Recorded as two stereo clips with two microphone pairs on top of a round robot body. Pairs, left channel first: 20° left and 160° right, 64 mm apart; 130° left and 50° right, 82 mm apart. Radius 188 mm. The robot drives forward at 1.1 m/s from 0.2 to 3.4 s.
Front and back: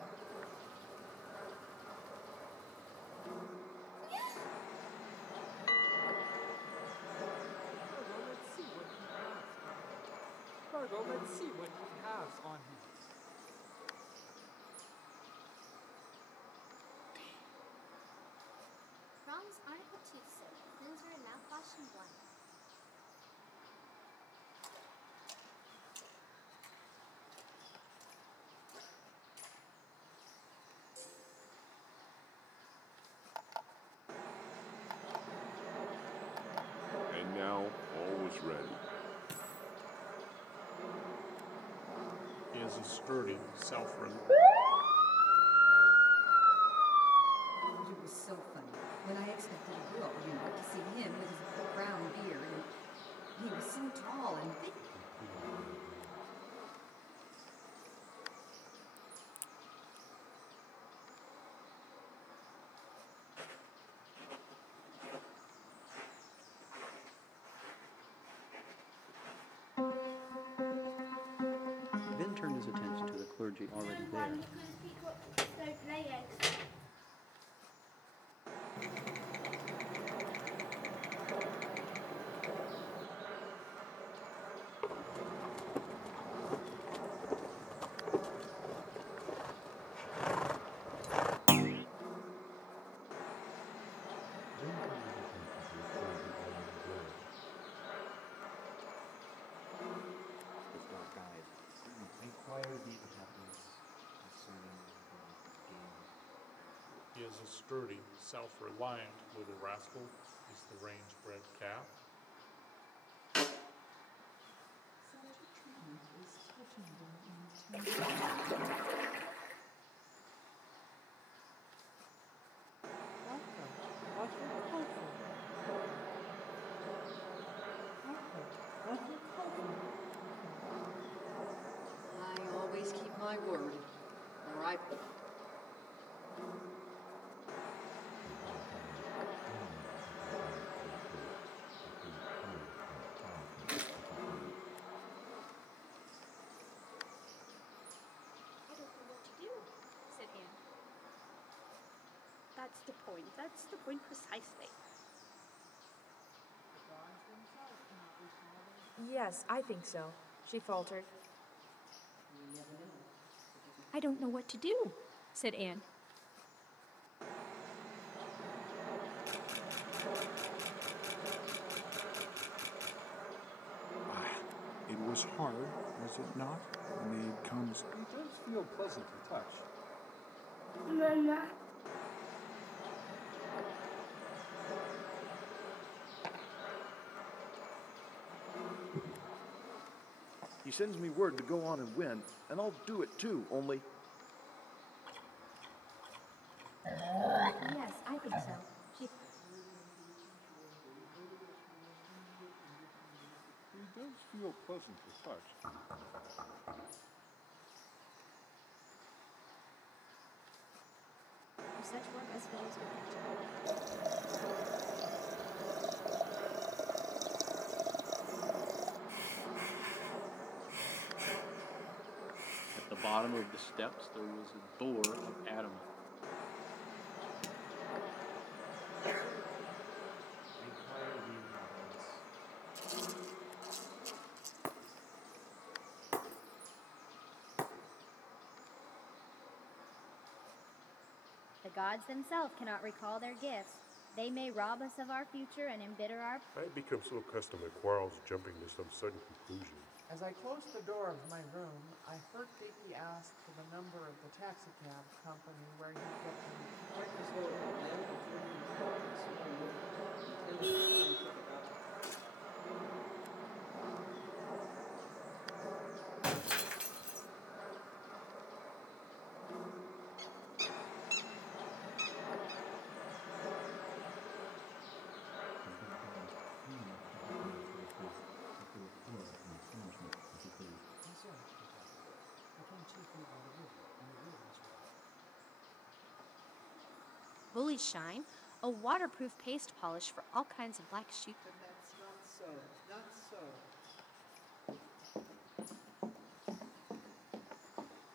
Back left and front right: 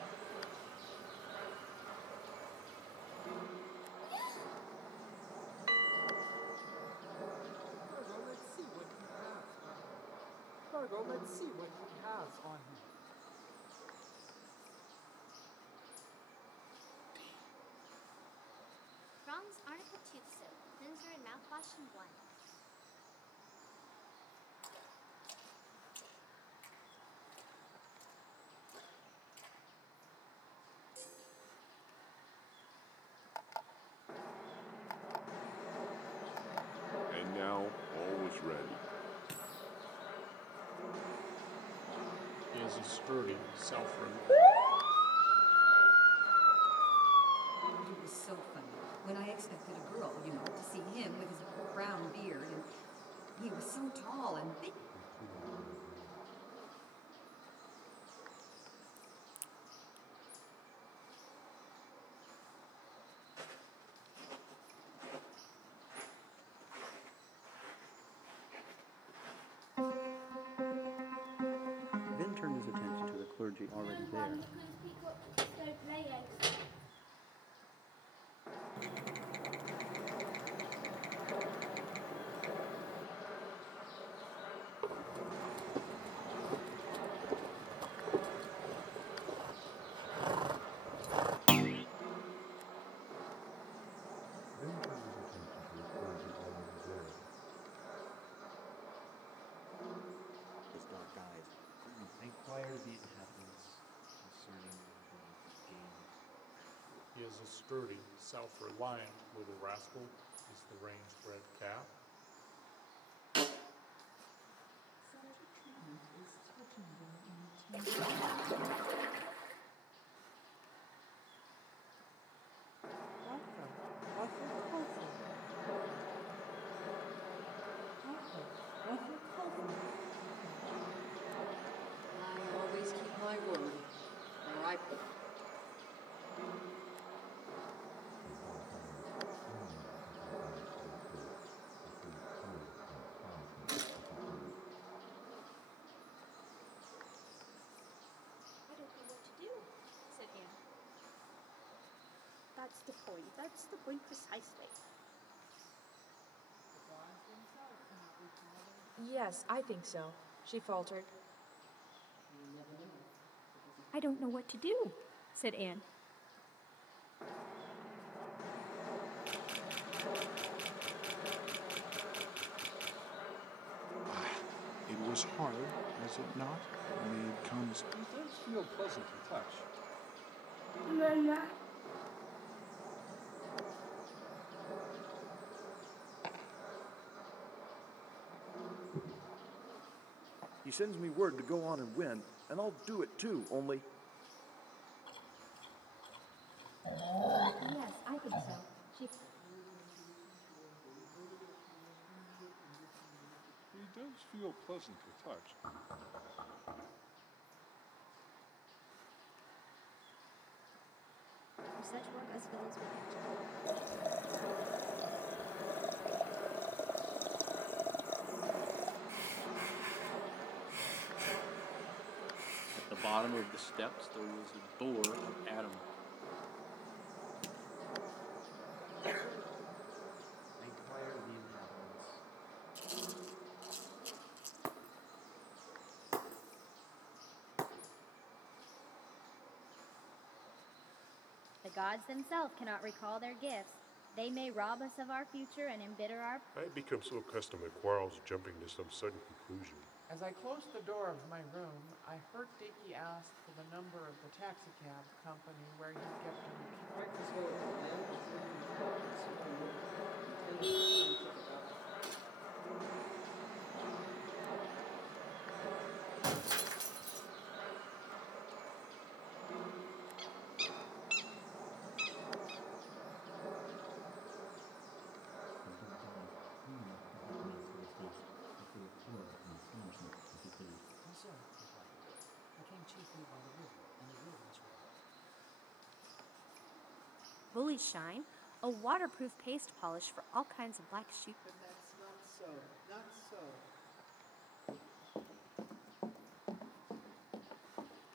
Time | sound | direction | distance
4.0 | a gasp | 170° left | 2.5 m
5.7 | a bell | 5° right | 0.6 m
7.9 | a man speaking | 60° right | 5 m
10.7 | a man speaking | 75° right | 1.8 m
17.1 | whispering | 50° right | 3 m
19.3 | a woman speaking | 150° right | 1.8 m
24.6 | a splash | 160° right | 9.5 m
30.9 | a chime | 115° right | 3 m
33.4 | an alarm clock | 175° right | 1.6 m
37.1 | a man speaking | 170° left | 0.8 m
39.3 | a dropped coin | 145° right | 5 m
42.5 | a man speaking | 35° right | 3.5 m
44.3 | a siren | 170° left | 2 m
47.8 | a woman speaking | 145° right | 6 m
54.8 | a man speaking | straight behind | 8.5 m
59.0 | a crack | straight ahead | 0.8 m
63.4 | footsteps | 100° right | 5 m
69.8 | a piano | 5° right | 4 m
72.1 | a man speaking | 70° right | 1.2 m
73.7 | a child speaking | 70° right | 1.7 m
78.8 | typing on a keyboard | 55° right | 2.5 m
84.8 | breathing | 55° right | 1.2 m
91.5 | a clunk | 155° right | 0.7 m
94.5 | a man speaking | straight ahead | 2.5 m
100.7 | a man speaking | 20° right | 1.7 m
102.2 | a man speaking | 125° right | 9.5 m
107.2 | a man speaking | 80° right | 3 m
113.3 | a snare drum | 55° right | 1.7 m
115.0 | a woman speaking | 165° right | 9.5 m
117.7 | a splash | 95° right | 5 m
123.2 | a woman speaking | 90° right | 1.4 m
128.0 | a woman speaking | 85° right | 8.5 m
132.0 | a woman speaking | 75° right | 7 m
134.9 | a whoosh | 85° right | 8 m
138.2 | a man speaking | 155° left | 3.5 m
143.7 | a gunshot | 90° right | 1.7 m
148.7 | a woman speaking | 50° right | 3 m
152.6 | a woman speaking | 45° right | 1.4 m
156.7 | a woman speaking | 60° right | 4.5 m
159.0 | a woman speaking | 25° right | 1.9 m
162.3 | a woman speaking | 170° right | 6 m
163.9 | a woman speaking | 75° left | 0.8 m
169.3 | a camera shutter | 125° right | 3.5 m
174.1 | a man speaking | 15° left | 0.9 m
177.9 | a man speaking | 10° right | 2 m
180.9 | a child speaking | 95° right | 0.7 m
186.2 | chopping | 155° right | 7 m
190.7 | a man speaking | 15° right | 1.1 m
195.1 | chewing | 140° left | 2.5 m
197.6 | a woman speaking | 70° right | 4 m
199.2 | a man speaking | 175° right | 8.5 m
203.7 | a man speaking | 25° left | 1.1 m
205.6 | knocking | 165° left | 10 m
211.8 | a woman speaking | 65° right | 4 m
213.7 | boiling | 165° right | 0.7 m
219.1 | breathing | 110° right | 1.8 m
222.8 | a man speaking | 25° left | 1.2 m
225.0 | a finger snap | 60° right | 5 m
228.8 | a sneeze | 110° right | 4 m
230.6 | a man speaking | 160° right | 6 m
232.8 | chewing | 115° right | 8 m
234.7 | breaking glass | 100° right | 2.5 m
241.6 | a woman speaking | 5° left | 1.0 m
246.6 | a man speaking | 35° left | 1.4 m
250.1 | a woman speaking | 120° right | 2.5 m
256.9 | a man speaking | 175° right | 9 m
260.6 | a car horn | 145° left | 3.5 m
262.0 | a gunshot | 25° right | 3.5 m
266.2 | breaking glass | 85° right | 2.5 m
270.2 | a bird | 125° right | 2.5 m
275.6 | a man speaking | 150° left | 5.5 m
281.0 | a man speaking | 140° right | 3 m
287.5 | a woman speaking | 30° right | 0.9 m
291.4 | a man speaking | 85° right | 9.5 m
294.7 | running footsteps | 145° right | 1.3 m